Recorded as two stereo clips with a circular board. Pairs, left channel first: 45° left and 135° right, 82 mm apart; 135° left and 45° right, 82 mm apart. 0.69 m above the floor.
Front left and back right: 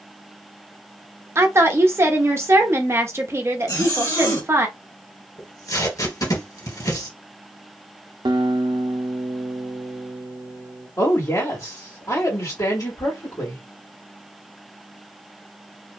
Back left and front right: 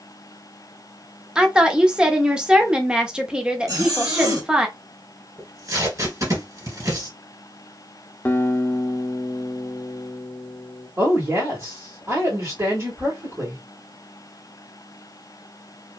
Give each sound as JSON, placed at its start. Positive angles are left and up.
{"t": 1.4, "sound": "a woman speaking", "azimuth_deg": -115, "distance_m": 0.9}
{"t": 3.7, "sound": "a zipper", "azimuth_deg": 0, "distance_m": 1.9}
{"t": 5.4, "sound": "tape being pulled", "azimuth_deg": 5, "distance_m": 2.5}
{"t": 8.2, "sound": "a guitar", "azimuth_deg": -160, "distance_m": 0.7}
{"t": 11.0, "sound": "a woman speaking", "azimuth_deg": 5, "distance_m": 2.5}